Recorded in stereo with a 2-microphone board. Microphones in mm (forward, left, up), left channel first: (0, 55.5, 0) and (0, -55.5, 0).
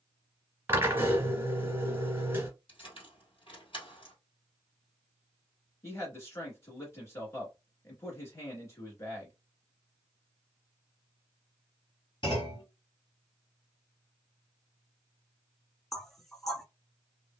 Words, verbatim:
He had the strength to lift himself up and put his hand into his bag.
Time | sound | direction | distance
0.7 | a drill | 20° right (ahead or behind) | 1.4 m
2.7 | keys jangling | 55° left (ahead or behind) | 2.0 m
5.8 | a man speaking | 25° left (ahead or behind) | 1.8 m
12.2 | a clunk | 45° left (ahead or behind) | 2.5 m
15.9 | knocking | centre (ahead or behind) | 0.8 m